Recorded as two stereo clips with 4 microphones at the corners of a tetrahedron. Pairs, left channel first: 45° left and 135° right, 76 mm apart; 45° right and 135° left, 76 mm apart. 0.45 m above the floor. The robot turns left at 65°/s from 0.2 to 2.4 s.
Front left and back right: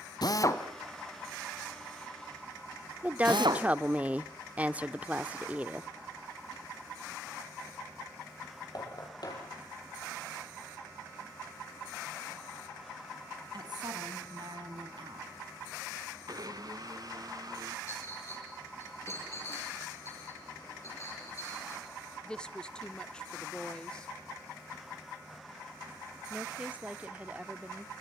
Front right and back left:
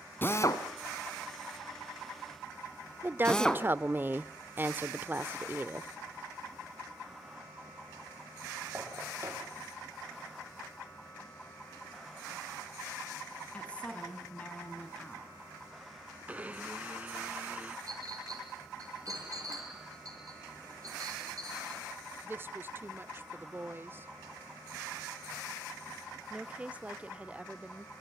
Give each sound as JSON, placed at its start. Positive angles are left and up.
{"t": 0.2, "sound": "a drill", "azimuth_deg": 15, "distance_m": 1.9}
{"t": 3.0, "sound": "a woman speaking", "azimuth_deg": 170, "distance_m": 0.9}
{"t": 8.8, "sound": "knocking", "azimuth_deg": 75, "distance_m": 9.0}
{"t": 13.5, "sound": "a woman speaking", "azimuth_deg": -120, "distance_m": 5.0}
{"t": 16.3, "sound": "a blender", "azimuth_deg": -155, "distance_m": 0.6}
{"t": 17.9, "sound": "a clink", "azimuth_deg": 95, "distance_m": 8.5}
{"t": 22.2, "sound": "a woman speaking", "azimuth_deg": 115, "distance_m": 0.8}
{"t": 26.3, "sound": "a woman speaking", "azimuth_deg": 180, "distance_m": 0.7}